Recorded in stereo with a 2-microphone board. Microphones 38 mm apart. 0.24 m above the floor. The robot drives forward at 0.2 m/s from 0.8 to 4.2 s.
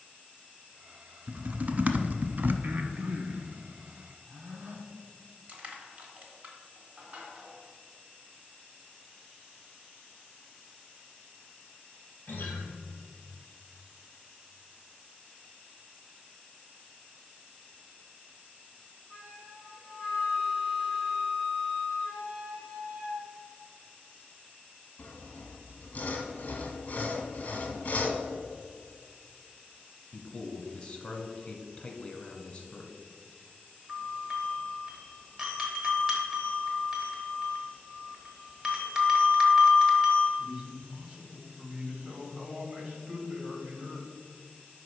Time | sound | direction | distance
1.3 | typing on a keyboard | 40° right (ahead or behind) | 0.6 m
2.6 | breathing | 60° right (ahead or behind) | 0.8 m
5.5 | crushing | 40° right (ahead or behind) | 1.7 m
12.3 | a guitar | 50° left (ahead or behind) | 2.5 m
19.1 | a flute | 15° right (ahead or behind) | 1.9 m
25.0 | sawing | 35° left (ahead or behind) | 1.1 m
30.1 | a man speaking | 20° left (ahead or behind) | 1.0 m
33.9 | a doorbell | 20° right (ahead or behind) | 1.6 m
40.4 | a man speaking | 30° right (ahead or behind) | 1.8 m